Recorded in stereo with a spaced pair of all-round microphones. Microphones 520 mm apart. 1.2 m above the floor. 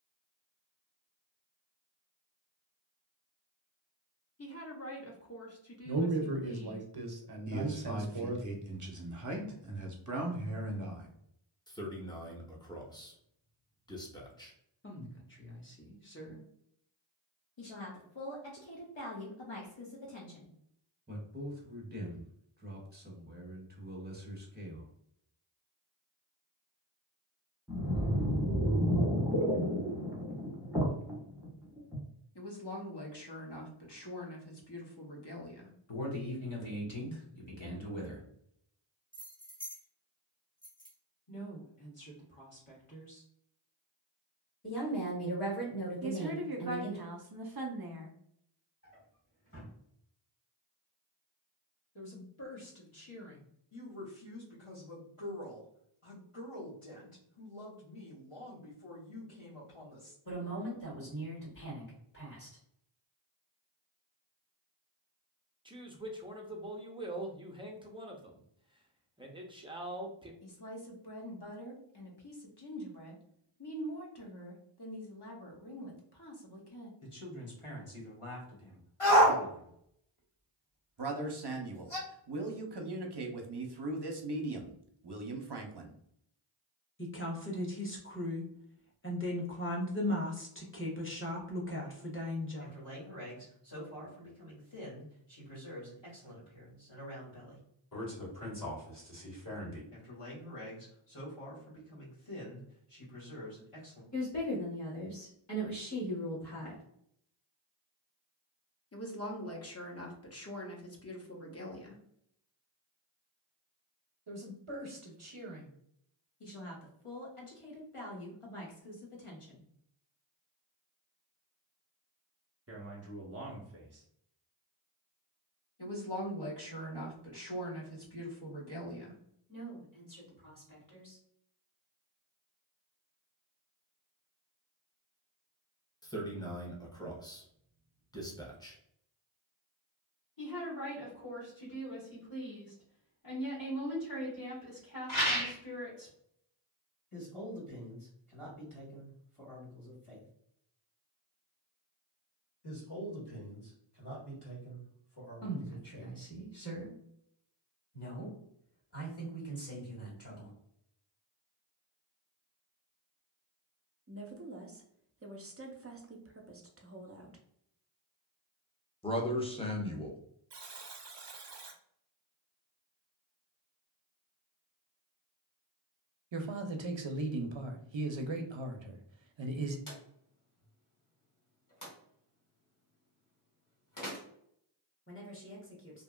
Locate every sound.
4.4 s a woman speaking: 30° left (ahead or behind), 0.7 m
5.8 s a man speaking: 50° right (ahead or behind), 0.6 m
7.5 s a man speaking: 35° right (ahead or behind), 0.7 m
11.7 s a man speaking: 10° left (ahead or behind), 0.7 m
14.8 s a man speaking: 25° left (ahead or behind), 0.7 m
17.6 s a woman speaking: 60° left (ahead or behind), 0.7 m
21.1 s a man speaking: 20° right (ahead or behind), 0.7 m
27.7 s a splash: 5° right (ahead or behind), 0.9 m
32.4 s a woman speaking: 50° left (ahead or behind), 0.8 m
35.9 s a man speaking: 60° left (ahead or behind), 1.1 m
39.1 s keys jangling: 30° left (ahead or behind), 1.3 m
41.3 s a woman speaking: 75° left (ahead or behind), 1.7 m
44.6 s a woman speaking: 40° left (ahead or behind), 1.6 m
46.0 s a woman speaking: 45° right (ahead or behind), 0.7 m
48.8 s a drawer: 25° left (ahead or behind), 1.3 m
52.0 s a woman speaking: 65° left (ahead or behind), 1.0 m
53.7 s a woman speaking: 70° left (ahead or behind), 1.2 m
60.2 s a man speaking: 55° left (ahead or behind), 1.8 m
65.7 s a man speaking: 10° right (ahead or behind), 0.5 m
70.4 s a woman speaking: 50° left (ahead or behind), 0.8 m
77.0 s a man speaking: 75° left (ahead or behind), 1.1 m
79.0 s a shout: 80° left, 1.7 m
81.0 s a man speaking: 50° right (ahead or behind), 0.6 m
87.0 s a woman speaking: 25° left (ahead or behind), 0.8 m
92.6 s a man speaking: 55° left (ahead or behind), 1.9 m
97.9 s a man speaking: 40° left (ahead or behind), 1.6 m
99.9 s a man speaking: 70° left (ahead or behind), 1.5 m
104.1 s a woman speaking: 35° left (ahead or behind), 1.0 m
108.9 s a woman speaking: 30° left (ahead or behind), 0.7 m
114.3 s a woman speaking: 55° right (ahead or behind), 0.7 m
116.4 s a woman speaking: 70° left (ahead or behind), 1.1 m
122.7 s a man speaking: 30° right (ahead or behind), 0.7 m
125.8 s a woman speaking: 50° left (ahead or behind), 1.5 m
129.5 s a woman speaking: 35° left (ahead or behind), 1.5 m
136.0 s a man speaking: 10° left (ahead or behind), 0.8 m
140.4 s a woman speaking: 40° left (ahead or behind), 1.2 m
145.1 s a rattle: 65° left (ahead or behind), 1.8 m
147.1 s a man speaking: 75° left (ahead or behind), 2.0 m
152.6 s a man speaking: 50° left (ahead or behind), 1.7 m
155.4 s a man speaking: 40° left (ahead or behind), 1.6 m
157.9 s a man speaking: 45° left (ahead or behind), 1.6 m
164.1 s a woman speaking: 30° right (ahead or behind), 0.5 m
169.0 s a man speaking: 10° left (ahead or behind), 0.6 m
170.5 s a buzzer: 55° right (ahead or behind), 0.6 m
176.3 s a man speaking: 60° right (ahead or behind), 0.5 m
179.9 s a drawer: 35° left (ahead or behind), 1.2 m
185.1 s a woman speaking: 25° left (ahead or behind), 0.9 m